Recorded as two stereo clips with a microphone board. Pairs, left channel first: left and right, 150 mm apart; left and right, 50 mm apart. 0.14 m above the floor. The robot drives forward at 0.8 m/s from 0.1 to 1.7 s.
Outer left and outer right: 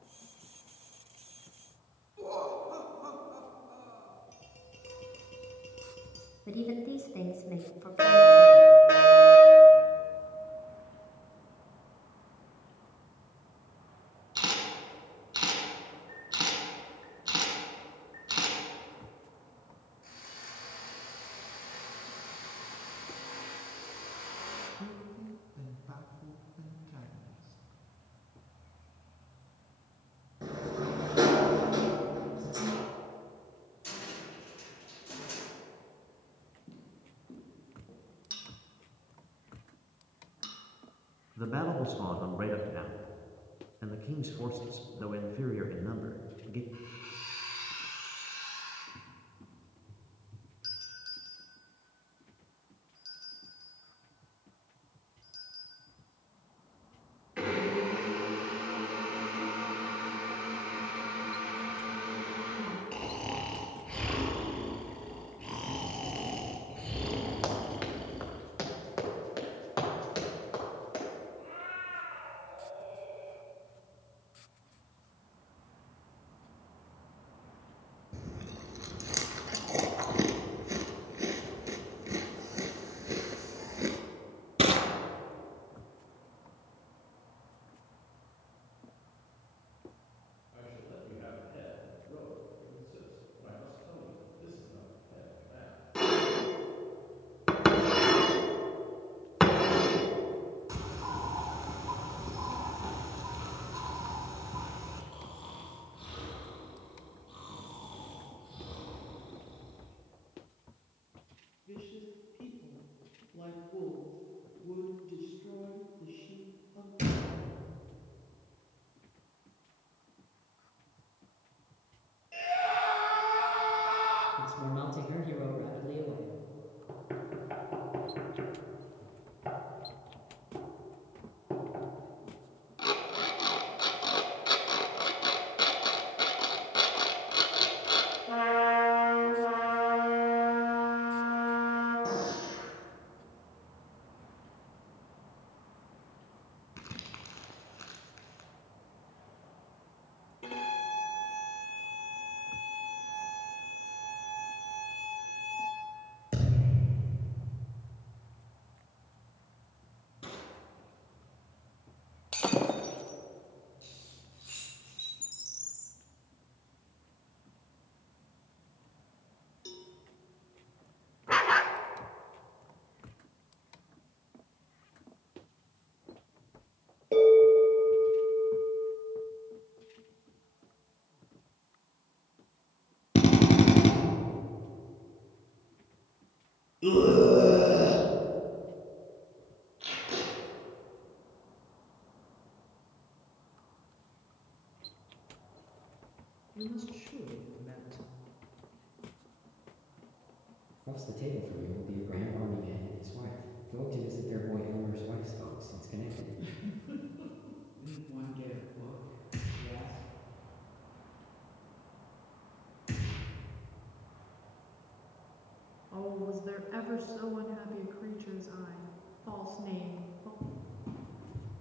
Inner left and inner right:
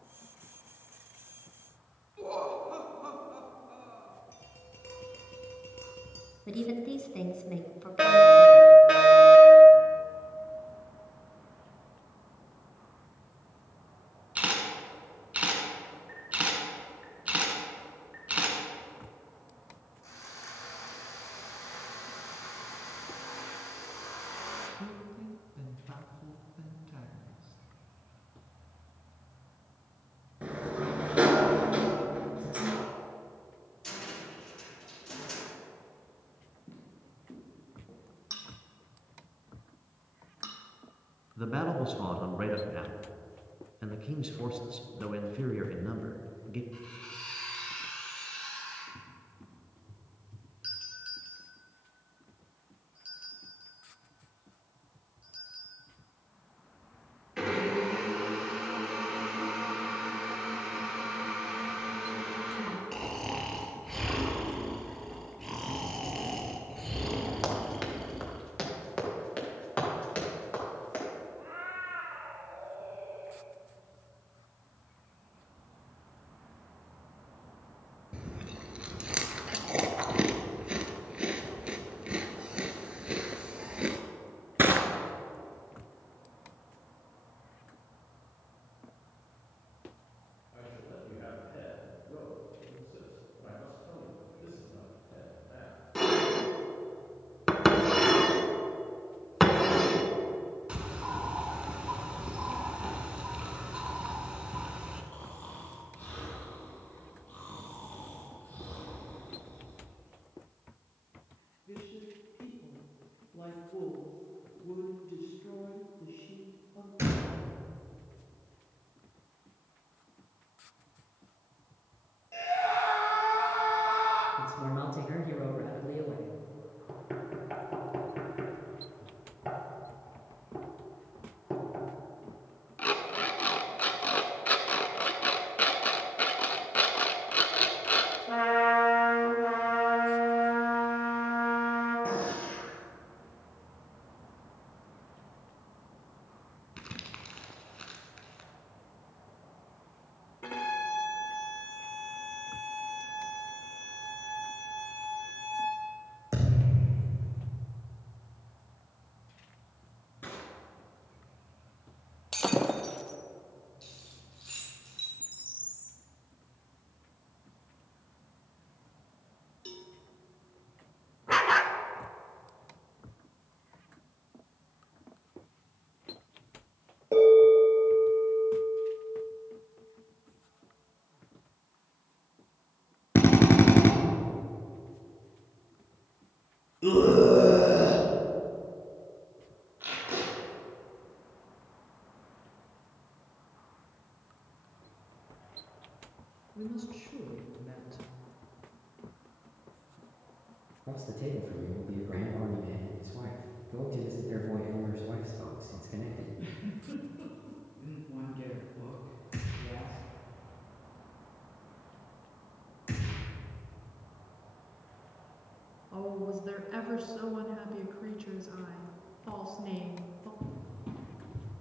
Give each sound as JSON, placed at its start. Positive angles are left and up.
{"t": 2.2, "sound": "laughter", "side_deg": -25, "distance_m": 1.1}
{"t": 4.3, "sound": "tapping", "side_deg": 50, "distance_m": 1.5}
{"t": 6.5, "sound": "a woman speaking", "side_deg": 15, "distance_m": 1.1}
{"t": 8.0, "sound": "a fire alarm", "side_deg": -15, "distance_m": 3.0}
{"t": 14.3, "sound": "a camera shutter", "side_deg": -30, "distance_m": 1.7}
{"t": 20.0, "sound": "sawing", "side_deg": 80, "distance_m": 2.0}
{"t": 24.8, "sound": "a woman speaking", "side_deg": -20, "distance_m": 1.1}
{"t": 30.4, "sound": "a sliding door", "side_deg": -25, "distance_m": 1.2}
{"t": 33.8, "sound": "a cupboard door", "side_deg": 15, "distance_m": 4.0}
{"t": 36.7, "sound": "footsteps", "side_deg": 45, "distance_m": 2.5}
{"t": 38.3, "sound": "a bell", "side_deg": -80, "distance_m": 1.5}
{"t": 41.4, "sound": "a man speaking", "side_deg": -15, "distance_m": 1.1}
{"t": 46.7, "sound": "cutlery clinking", "side_deg": 20, "distance_m": 2.5}
{"t": 49.0, "sound": "a cupboard door", "side_deg": -10, "distance_m": 2.0}
{"t": 50.6, "sound": "a doorbell", "side_deg": -25, "distance_m": 2.0}
{"t": 57.4, "sound": "a blender", "side_deg": -5, "distance_m": 3.5}
{"t": 62.9, "sound": "snoring", "side_deg": 5, "distance_m": 1.5}
{"t": 67.4, "sound": "running footsteps", "side_deg": 0, "distance_m": 3.0}
{"t": 71.4, "sound": "a cat meowing", "side_deg": -50, "distance_m": 1.2}
{"t": 78.1, "sound": "chewing", "side_deg": -20, "distance_m": 0.8}
{"t": 84.6, "sound": "crushing", "side_deg": -45, "distance_m": 0.9}
{"t": 90.5, "sound": "a man speaking", "side_deg": 55, "distance_m": 3.5}
{"t": 96.0, "sound": "dishes clattering", "side_deg": 5, "distance_m": 0.9}
{"t": 100.7, "sound": "a bird", "side_deg": -20, "distance_m": 1.3}
{"t": 105.1, "sound": "snoring", "side_deg": 35, "distance_m": 3.0}
{"t": 111.7, "sound": "a woman speaking", "side_deg": 55, "distance_m": 2.5}
{"t": 117.0, "sound": "a door slam", "side_deg": -55, "distance_m": 2.0}
{"t": 122.3, "sound": "a scream", "side_deg": 65, "distance_m": 2.5}
{"t": 124.4, "sound": "a man speaking", "side_deg": 50, "distance_m": 2.5}
{"t": 126.9, "sound": "knocking", "side_deg": -10, "distance_m": 1.7}
{"t": 132.8, "sound": "an alarm clock", "side_deg": 30, "distance_m": 0.7}
{"t": 138.3, "sound": "a trumpet", "side_deg": 45, "distance_m": 3.0}
{"t": 142.1, "sound": "a gunshot", "side_deg": 30, "distance_m": 1.2}
{"t": 146.8, "sound": "crumpling", "side_deg": 20, "distance_m": 1.1}
{"t": 150.4, "sound": "a violin", "side_deg": 45, "distance_m": 1.6}
{"t": 156.3, "sound": "a thud", "side_deg": -75, "distance_m": 3.0}
{"t": 160.2, "sound": "crushing", "side_deg": 40, "distance_m": 2.0}
{"t": 162.3, "sound": "breaking glass", "side_deg": 5, "distance_m": 0.8}
{"t": 163.8, "sound": "keys jangling", "side_deg": 15, "distance_m": 4.0}
{"t": 165.2, "sound": "a bird", "side_deg": -30, "distance_m": 0.7}
{"t": 169.7, "sound": "a cowbell", "side_deg": 25, "distance_m": 1.0}
{"t": 171.3, "sound": "a dog barking", "side_deg": 5, "distance_m": 0.6}
{"t": 177.1, "sound": "a bell", "side_deg": -65, "distance_m": 3.0}
{"t": 183.2, "sound": "a drill", "side_deg": 50, "distance_m": 0.9}
{"t": 186.8, "sound": "a scream", "side_deg": 55, "distance_m": 2.0}
{"t": 189.8, "sound": "tape being pulled", "side_deg": -45, "distance_m": 3.0}
{"t": 196.6, "sound": "a woman speaking", "side_deg": 0, "distance_m": 2.0}
{"t": 200.9, "sound": "a man speaking", "side_deg": -55, "distance_m": 2.5}
{"t": 206.4, "sound": "a giggle", "side_deg": 30, "distance_m": 3.0}
{"t": 207.8, "sound": "a man speaking", "side_deg": 45, "distance_m": 3.0}
{"t": 209.3, "sound": "a gunshot", "side_deg": 40, "distance_m": 4.0}
{"t": 215.9, "sound": "a woman speaking", "side_deg": -15, "distance_m": 1.4}
{"t": 220.4, "sound": "a cupboard door", "side_deg": -20, "distance_m": 2.0}